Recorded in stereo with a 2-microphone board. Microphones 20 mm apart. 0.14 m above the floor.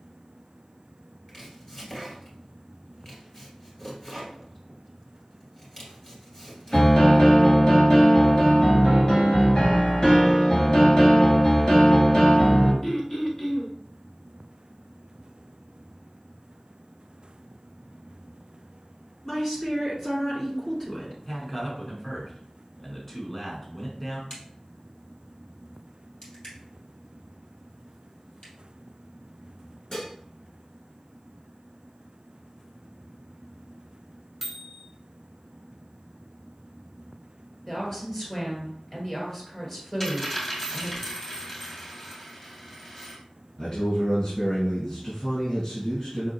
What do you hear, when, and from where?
1.3 s chopping: 25° left (ahead or behind), 2 m
6.7 s a piano: 50° left (ahead or behind), 2.5 m
12.8 s throat clearing: 40° left (ahead or behind), 1.3 m
19.2 s a woman speaking: 25° left (ahead or behind), 1.9 m
21.3 s a man speaking: 15° left (ahead or behind), 1.5 m
24.3 s a crack: 50° left (ahead or behind), 2.5 m
29.9 s dishes clattering: 35° left (ahead or behind), 1.2 m
34.4 s a microwave: 10° right (ahead or behind), 0.9 m
37.7 s a woman speaking: 25° left (ahead or behind), 2.5 m
40.0 s a dropped coin: 20° left (ahead or behind), 2 m
43.6 s a man speaking: 40° left (ahead or behind), 2 m